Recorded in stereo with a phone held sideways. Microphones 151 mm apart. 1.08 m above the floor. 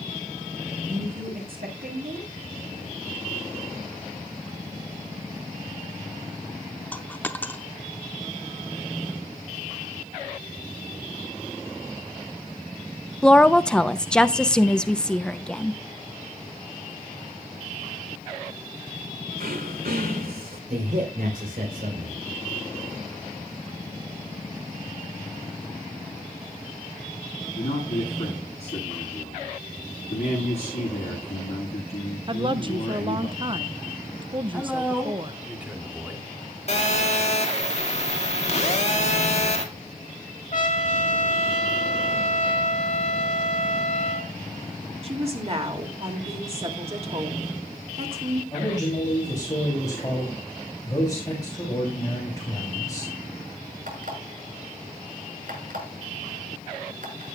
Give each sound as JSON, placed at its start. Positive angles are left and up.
{"t": 0.9, "sound": "a woman speaking", "side_deg": -80, "distance_m": 6.5}
{"t": 6.9, "sound": "a dropped coin", "side_deg": 10, "distance_m": 0.7}
{"t": 13.2, "sound": "a woman speaking", "side_deg": 5, "distance_m": 0.5}
{"t": 19.4, "sound": "throat clearing", "side_deg": -80, "distance_m": 2.0}
{"t": 20.7, "sound": "a man speaking", "side_deg": -65, "distance_m": 3.5}
{"t": 27.6, "sound": "a man speaking", "side_deg": 45, "distance_m": 8.5}
{"t": 32.3, "sound": "a woman speaking", "side_deg": -35, "distance_m": 0.7}
{"t": 34.5, "sound": "a man speaking", "side_deg": -10, "distance_m": 2.5}
{"t": 36.7, "sound": "a phone buzzing", "side_deg": 45, "distance_m": 2.0}
{"t": 40.5, "sound": "a trumpet", "side_deg": 55, "distance_m": 2.0}
{"t": 45.0, "sound": "a woman speaking", "side_deg": -40, "distance_m": 2.5}
{"t": 48.5, "sound": "a man speaking", "side_deg": 25, "distance_m": 2.5}
{"t": 53.9, "sound": "an alarm clock", "side_deg": -65, "distance_m": 5.0}